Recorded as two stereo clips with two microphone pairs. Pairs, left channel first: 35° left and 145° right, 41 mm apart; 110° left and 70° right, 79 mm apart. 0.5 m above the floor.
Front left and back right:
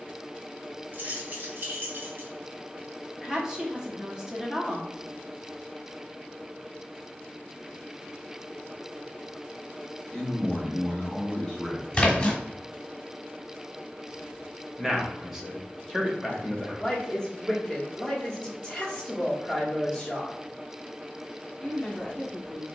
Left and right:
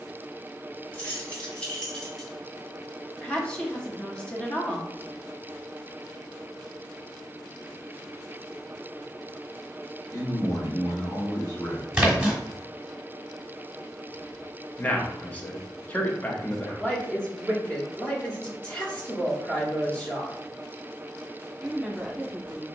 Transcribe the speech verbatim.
Perhaps she hasn't noticed it at all. In the morning, when all is ready. Now, I said, carry it back into the house. Life is wicked. Life is detestable, cried Rose Shaw. You remember other people you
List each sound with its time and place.
0.9 s keys jangling: straight behind, 1.8 m; by 2.3 s 160° right, 1.1 m
3.2 s a woman speaking: 165° left, 0.9 m
10.1 s a man speaking: 110° left, 0.9 m
11.9 s a splash: 5° right, 1.2 m
14.8 s a man speaking: 150° left, 0.7 m
16.8 s a woman speaking: 50° left, 1.1 m
21.6 s a woman speaking: 5° right, 0.7 m